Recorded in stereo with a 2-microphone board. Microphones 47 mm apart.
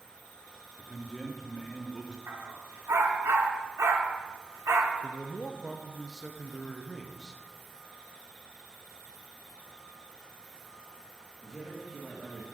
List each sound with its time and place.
0.8 s a man speaking: 15° left (ahead or behind), 1.1 m
2.3 s a dog barking: 65° right (ahead or behind), 0.8 m
5.0 s a man speaking: 10° left (ahead or behind), 0.6 m
11.4 s a man speaking: 10° left (ahead or behind), 1.4 m